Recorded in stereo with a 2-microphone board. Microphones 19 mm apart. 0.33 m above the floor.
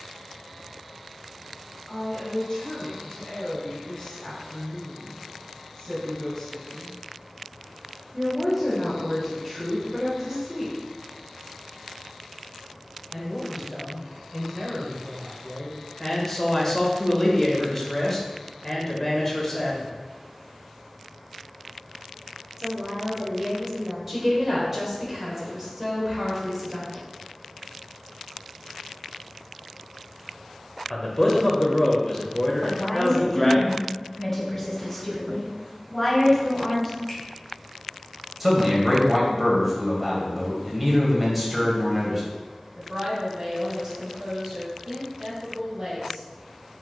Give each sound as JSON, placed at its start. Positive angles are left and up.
{"t": 1.9, "sound": "a woman speaking", "side_deg": 40, "distance_m": 1.6}
{"t": 8.1, "sound": "a woman speaking", "side_deg": -10, "distance_m": 1.0}
{"t": 13.1, "sound": "a man speaking", "side_deg": -10, "distance_m": 1.3}
{"t": 16.0, "sound": "a man speaking", "side_deg": 25, "distance_m": 0.9}
{"t": 22.6, "sound": "a woman speaking", "side_deg": -20, "distance_m": 1.0}
{"t": 24.1, "sound": "a woman speaking", "side_deg": -15, "distance_m": 1.2}
{"t": 30.9, "sound": "a man speaking", "side_deg": 20, "distance_m": 0.9}
{"t": 32.6, "sound": "a woman speaking", "side_deg": 10, "distance_m": 1.9}
{"t": 37.1, "sound": "a finger snap", "side_deg": 15, "distance_m": 1.4}
{"t": 38.4, "sound": "a man speaking", "side_deg": -10, "distance_m": 1.3}
{"t": 42.8, "sound": "a woman speaking", "side_deg": -35, "distance_m": 2.0}